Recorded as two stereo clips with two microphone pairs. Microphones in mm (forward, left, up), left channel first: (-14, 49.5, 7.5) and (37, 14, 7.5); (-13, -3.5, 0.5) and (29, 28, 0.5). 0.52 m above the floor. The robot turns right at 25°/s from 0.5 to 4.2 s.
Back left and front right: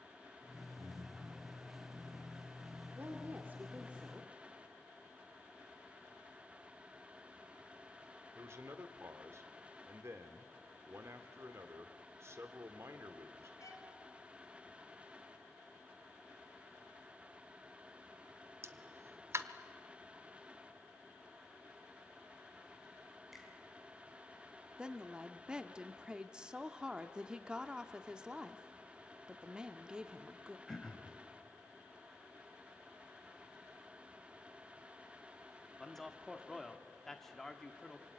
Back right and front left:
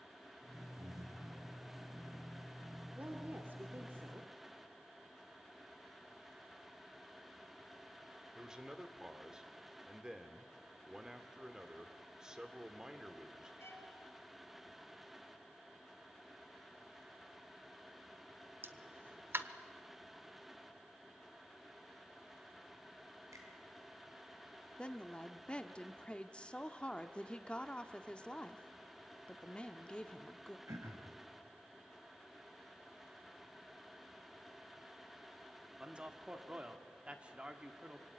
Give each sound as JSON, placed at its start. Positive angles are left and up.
{"t": 0.8, "sound": "breathing", "azimuth_deg": 0, "distance_m": 5.5}
{"t": 3.0, "sound": "a woman speaking", "azimuth_deg": -5, "distance_m": 1.7}
{"t": 8.3, "sound": "a man speaking", "azimuth_deg": -35, "distance_m": 1.7}
{"t": 13.6, "sound": "a violin", "azimuth_deg": 180, "distance_m": 4.0}
{"t": 18.6, "sound": "a pop", "azimuth_deg": 5, "distance_m": 1.0}
{"t": 23.3, "sound": "a finger snap", "azimuth_deg": 55, "distance_m": 4.0}
{"t": 24.8, "sound": "a woman speaking", "azimuth_deg": -95, "distance_m": 1.0}
{"t": 30.7, "sound": "throat clearing", "azimuth_deg": 60, "distance_m": 3.0}
{"t": 35.8, "sound": "a man speaking", "azimuth_deg": 70, "distance_m": 1.3}